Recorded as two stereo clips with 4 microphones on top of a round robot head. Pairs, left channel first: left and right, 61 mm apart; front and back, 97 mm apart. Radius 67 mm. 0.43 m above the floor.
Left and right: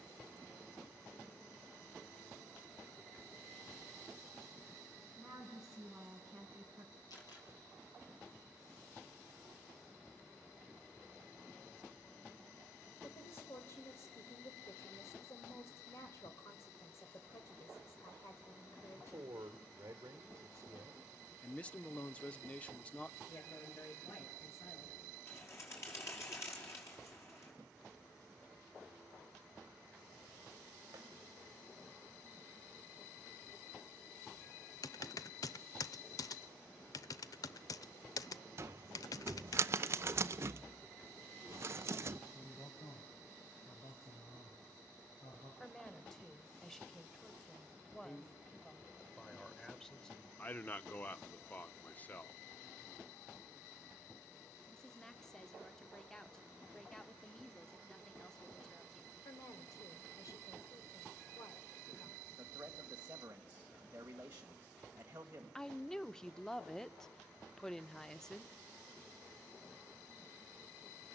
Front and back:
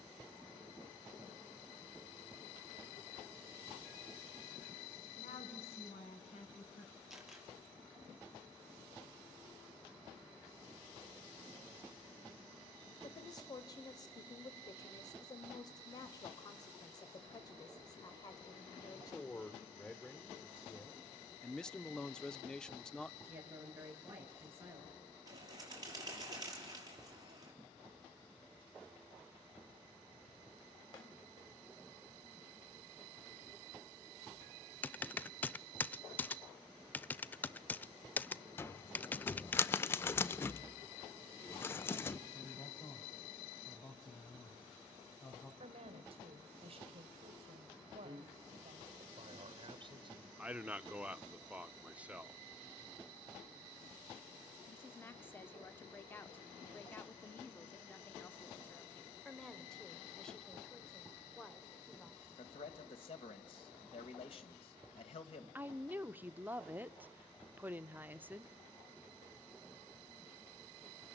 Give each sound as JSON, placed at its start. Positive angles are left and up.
{"t": 5.2, "sound": "a woman speaking", "azimuth_deg": 5, "distance_m": 4.0}
{"t": 7.1, "sound": "a camera shutter", "azimuth_deg": 95, "distance_m": 6.0}
{"t": 13.0, "sound": "a woman speaking", "azimuth_deg": 40, "distance_m": 2.0}
{"t": 19.0, "sound": "a man speaking", "azimuth_deg": -65, "distance_m": 1.9}
{"t": 21.4, "sound": "a man speaking", "azimuth_deg": 65, "distance_m": 0.7}
{"t": 23.2, "sound": "a woman speaking", "azimuth_deg": 115, "distance_m": 7.0}
{"t": 25.3, "sound": "a bird", "azimuth_deg": 130, "distance_m": 5.5}
{"t": 30.9, "sound": "a snare drum", "azimuth_deg": -45, "distance_m": 3.0}
{"t": 34.8, "sound": "typing on a keyboard", "azimuth_deg": 70, "distance_m": 0.6}
{"t": 38.6, "sound": "a cupboard door", "azimuth_deg": -60, "distance_m": 0.6}
{"t": 42.3, "sound": "a man speaking", "azimuth_deg": 50, "distance_m": 3.5}
{"t": 45.6, "sound": "a woman speaking", "azimuth_deg": 170, "distance_m": 2.0}
{"t": 48.0, "sound": "a man speaking", "azimuth_deg": 170, "distance_m": 2.0}
{"t": 50.4, "sound": "a man speaking", "azimuth_deg": 115, "distance_m": 0.9}
{"t": 54.7, "sound": "a woman speaking", "azimuth_deg": 20, "distance_m": 0.9}
{"t": 59.2, "sound": "a woman speaking", "azimuth_deg": 80, "distance_m": 2.0}
{"t": 62.4, "sound": "a man speaking", "azimuth_deg": -25, "distance_m": 2.0}
{"t": 65.5, "sound": "a woman speaking", "azimuth_deg": 155, "distance_m": 0.7}